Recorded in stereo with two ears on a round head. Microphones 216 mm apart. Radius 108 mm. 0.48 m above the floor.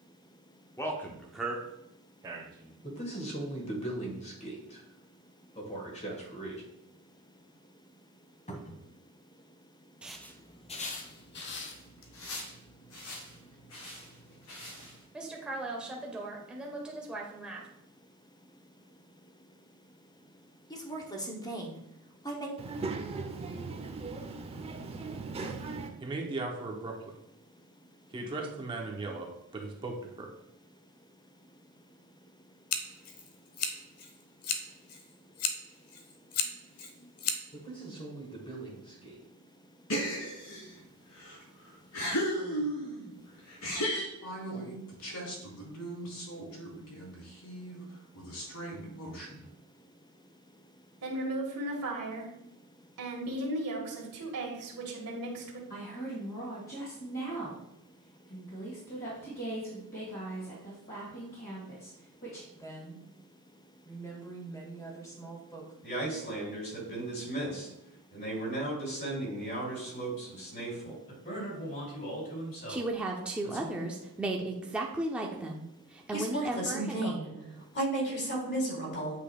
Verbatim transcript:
Welcome to Kirk Harrington. But this is only the Billings gate of our exasperation. Mister Carlyle shut the door and then looked at his wife and laughed. He's worthless and vain. Why make... He made the offer abruptly. He addressed the man in yellow, but he spoke to her. But this is only the Billings gate. Finally, the chest of the doomed soldier began to heave with a strange motion. Then removed from the fire, and beating the yolks of two eggs which had been mixed with... I heard him roar just now. And Billy stood up to gaze with big eyes at the flapping canvas, which... Then, remembering many other small folk... The Icelanders had been dismissed, and they were now descending the outer slopes of Snæfell. But Bernard will want you all to himself. She would have two That's others made exactly like them. And He's when the Emperor had gone... Why make yourself miserable?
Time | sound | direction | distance
0.8 | a man speaking | 10° left (ahead or behind) | 1.1 m
2.8 | a man speaking | 25° left (ahead or behind) | 2.0 m
8.5 | a cupboard door | 30° left (ahead or behind) | 1.0 m
10.0 | footsteps | 5° right (ahead or behind) | 0.7 m
15.1 | a woman speaking | 5° right (ahead or behind) | 1.7 m
20.7 | a woman speaking | 15° left (ahead or behind) | 1.1 m
22.6 | a child speaking | 25° right (ahead or behind) | 0.8 m
26.0 | a man speaking | 20° right (ahead or behind) | 1.1 m
32.7 | scissors | 65° left (ahead or behind) | 1.0 m
37.5 | a man speaking | 20° left (ahead or behind) | 1.8 m
39.9 | a gasp | 75° left (ahead or behind) | 3.5 m
44.2 | a man speaking | 65° left (ahead or behind) | 3.5 m
51.0 | a woman speaking | 65° right (ahead or behind) | 2 m
55.7 | a woman speaking | 40° left (ahead or behind) | 2.5 m
62.5 | a woman speaking | 15° left (ahead or behind) | 2 m
65.8 | a man speaking | 45° left (ahead or behind) | 4 m
71.1 | a man speaking | 40° left (ahead or behind) | 3.5 m
72.7 | a woman speaking | 5° right (ahead or behind) | 0.7 m
76.1 | a woman speaking | 45° left (ahead or behind) | 4 m